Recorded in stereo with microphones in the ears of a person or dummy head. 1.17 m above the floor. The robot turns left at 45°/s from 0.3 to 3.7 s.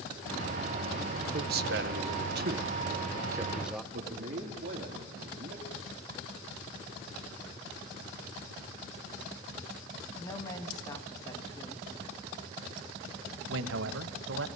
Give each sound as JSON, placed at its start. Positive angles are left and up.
{"t": 1.3, "sound": "a man speaking", "azimuth_deg": -65, "distance_m": 1.0}
{"t": 3.9, "sound": "a man speaking", "side_deg": -45, "distance_m": 2.5}
{"t": 10.2, "sound": "a woman speaking", "side_deg": 20, "distance_m": 1.9}
{"t": 13.5, "sound": "a man speaking", "side_deg": -75, "distance_m": 1.1}